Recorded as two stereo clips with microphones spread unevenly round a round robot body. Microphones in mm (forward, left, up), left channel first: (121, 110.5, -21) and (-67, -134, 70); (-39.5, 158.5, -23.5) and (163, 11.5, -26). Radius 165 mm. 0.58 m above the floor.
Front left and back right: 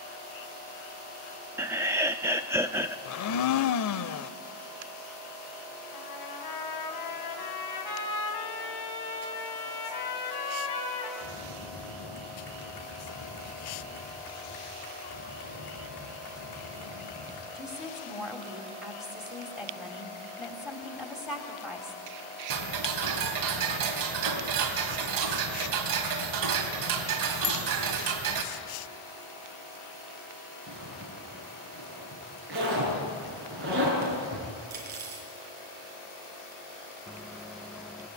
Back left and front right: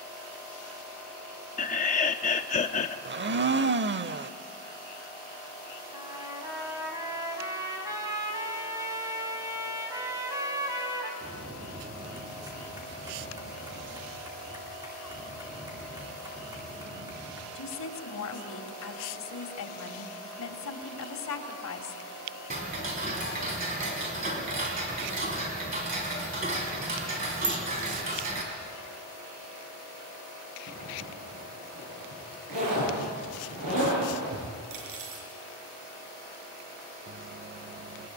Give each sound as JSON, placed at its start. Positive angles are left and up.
{"t": 1.6, "sound": "laughter", "azimuth_deg": 125, "distance_m": 0.6}
{"t": 3.0, "sound": "a blender", "azimuth_deg": 15, "distance_m": 0.8}
{"t": 5.9, "sound": "a trumpet", "azimuth_deg": 40, "distance_m": 5.0}
{"t": 11.2, "sound": "a bell", "azimuth_deg": 40, "distance_m": 9.5}
{"t": 17.6, "sound": "a woman speaking", "azimuth_deg": 140, "distance_m": 2.5}
{"t": 22.5, "sound": "ticking", "azimuth_deg": -100, "distance_m": 3.0}
{"t": 27.4, "sound": "a bicycle bell", "azimuth_deg": 10, "distance_m": 7.5}
{"t": 30.7, "sound": "a zipper", "azimuth_deg": -75, "distance_m": 9.0}
{"t": 34.7, "sound": "cutlery clinking", "azimuth_deg": -70, "distance_m": 5.0}
{"t": 37.0, "sound": "a microwave", "azimuth_deg": -15, "distance_m": 0.9}